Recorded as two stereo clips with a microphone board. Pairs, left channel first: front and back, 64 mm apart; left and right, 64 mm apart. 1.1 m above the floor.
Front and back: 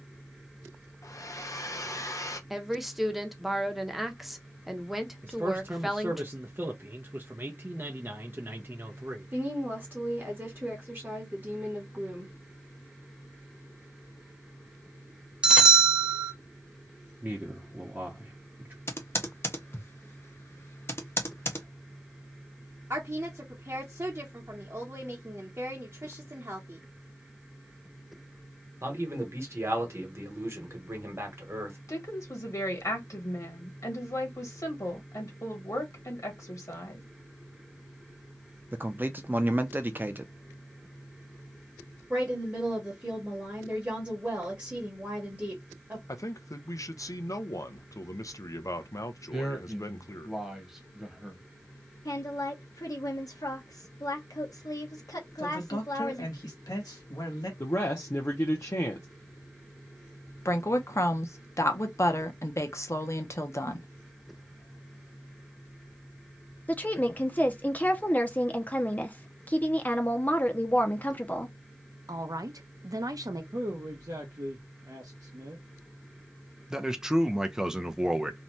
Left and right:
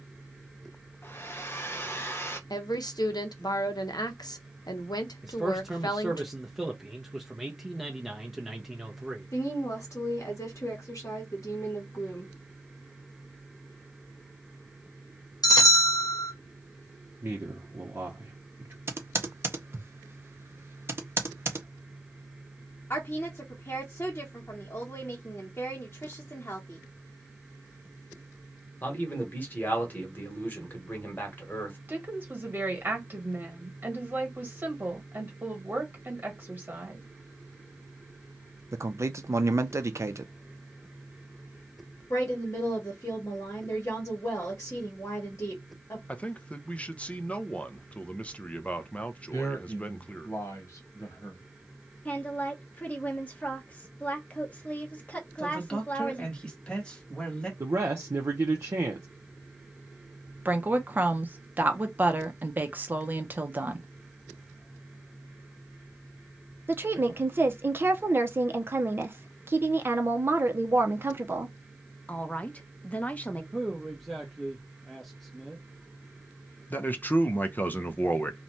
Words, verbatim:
Every student borrowed an axe and went His to work felling... His first term of service in the Philippines was from eighteen ninety-nine to nineteen oh three. Singing lustily as if to exorcise the demon of gloom. Neither will I. Our peanuts are prepared so different from the old way, making them very nutritious and healthy. Not even the bestiality of the illusion could bring him back to earth. Dickens was a very active man, and his life was simple and full of work and exercise. The completed monument dedicated. Right in the middle of the field malign, there yawns a well exceeding wide and deep. A I think that we should see no one till the mystery about Mountjoy there has been cleared. Lies the hurt. Candlelight, pretty women's frocks, black coat sleeves, cut glass and flowers. And his pets were let. The rest never get a chance. Sprinkle with crumbs, dot with butter, and bake slowly until done. The treatment consists in careful nursing and cleanliness, keeping the animal moderately warm and comfortable. All right, then I shall make... Who exactly? Asked Smith. That is true, my cousin of Warwick.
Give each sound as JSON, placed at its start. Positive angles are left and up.
{"t": 1.0, "sound": "a hair dryer", "azimuth_deg": 35, "distance_m": 0.5}
{"t": 2.5, "sound": "a woman speaking", "azimuth_deg": 95, "distance_m": 0.6}
{"t": 5.2, "sound": "a man speaking", "azimuth_deg": -175, "distance_m": 0.5}
{"t": 9.3, "sound": "a woman speaking", "azimuth_deg": 130, "distance_m": 0.9}
{"t": 15.4, "sound": "a bell", "azimuth_deg": 105, "distance_m": 0.8}
{"t": 17.2, "sound": "a man speaking", "azimuth_deg": -130, "distance_m": 0.8}
{"t": 18.9, "sound": "typing on a keyboard", "azimuth_deg": -45, "distance_m": 0.6}
{"t": 22.9, "sound": "a woman speaking", "azimuth_deg": 140, "distance_m": 0.9}
{"t": 28.8, "sound": "a man speaking", "azimuth_deg": 145, "distance_m": 1.2}
{"t": 31.9, "sound": "a woman speaking", "azimuth_deg": -30, "distance_m": 1.4}
{"t": 38.7, "sound": "a man speaking", "azimuth_deg": -125, "distance_m": 0.5}
{"t": 42.1, "sound": "a woman speaking", "azimuth_deg": 115, "distance_m": 1.1}
{"t": 46.1, "sound": "a man speaking", "azimuth_deg": 20, "distance_m": 0.5}
{"t": 49.3, "sound": "a man speaking", "azimuth_deg": 100, "distance_m": 1.1}
{"t": 52.0, "sound": "a woman speaking", "azimuth_deg": 25, "distance_m": 0.9}
{"t": 55.4, "sound": "a man speaking", "azimuth_deg": 15, "distance_m": 1.3}
{"t": 57.6, "sound": "a man speaking", "azimuth_deg": -45, "distance_m": 0.6}
{"t": 60.5, "sound": "a woman speaking", "azimuth_deg": -30, "distance_m": 0.7}
{"t": 66.7, "sound": "a woman speaking", "azimuth_deg": -50, "distance_m": 0.6}
{"t": 72.1, "sound": "a woman speaking", "azimuth_deg": 160, "distance_m": 0.6}
{"t": 73.5, "sound": "a man speaking", "azimuth_deg": 180, "distance_m": 0.6}
{"t": 76.7, "sound": "a man speaking", "azimuth_deg": 105, "distance_m": 0.5}